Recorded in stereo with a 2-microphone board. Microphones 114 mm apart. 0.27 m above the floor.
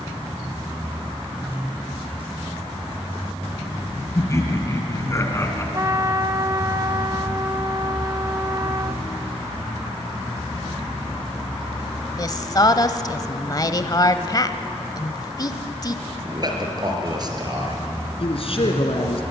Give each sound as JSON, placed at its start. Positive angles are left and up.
{"t": 4.2, "sound": "laughter", "side_deg": 25, "distance_m": 3.0}
{"t": 5.7, "sound": "a trumpet", "side_deg": -30, "distance_m": 0.7}
{"t": 12.2, "sound": "a woman speaking", "side_deg": 35, "distance_m": 1.2}
{"t": 16.2, "sound": "a man speaking", "side_deg": -35, "distance_m": 4.0}
{"t": 18.2, "sound": "a man speaking", "side_deg": 55, "distance_m": 3.0}